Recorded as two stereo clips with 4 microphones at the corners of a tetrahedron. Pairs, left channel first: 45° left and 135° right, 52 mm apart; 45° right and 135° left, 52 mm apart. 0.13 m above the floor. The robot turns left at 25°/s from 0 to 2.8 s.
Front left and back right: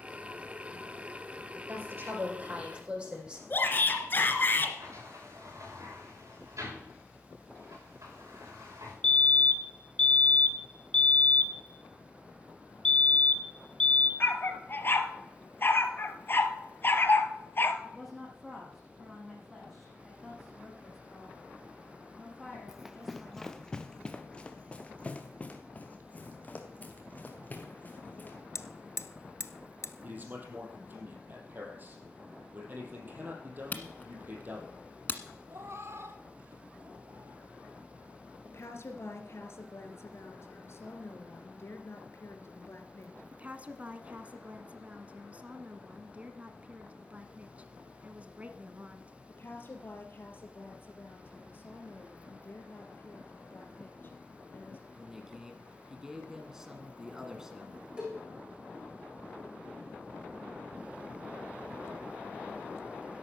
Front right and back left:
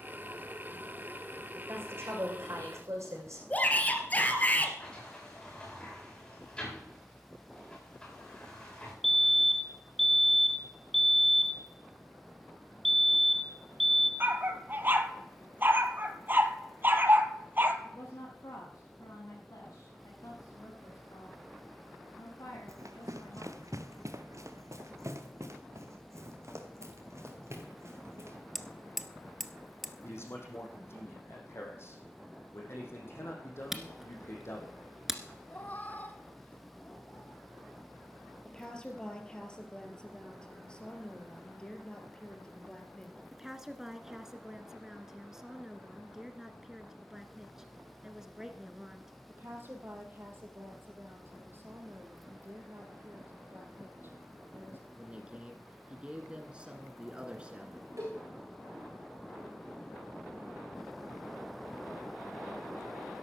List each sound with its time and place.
1.7 s a woman speaking: 175° right, 6.5 m; by 3.4 s 155° left, 6.5 m
3.5 s a shout: 5° left, 2.5 m
4.8 s a sliding door: 115° right, 9 m
9.0 s a fire alarm: 35° left, 2 m
14.2 s a dog barking: 90° left, 1.2 m
17.8 s a woman speaking: 50° right, 8.5 m
22.7 s running footsteps: 145° left, 0.8 m; by 28.4 s 105° left, 4 m
28.6 s hammering: 45° left, 0.9 m
30.0 s a man speaking: 80° right, 4 m
33.7 s a camera shutter: 55° left, 1.5 m
35.5 s a cat meowing: 100° right, 1.5 m
38.5 s a woman speaking: 25° left, 2.5 m
43.3 s a woman speaking: 155° right, 1.2 m
49.3 s a woman speaking: 90° left, 3.5 m
55.0 s a man speaking: 165° left, 1.6 m
58.0 s a cowbell: 155° left, 6 m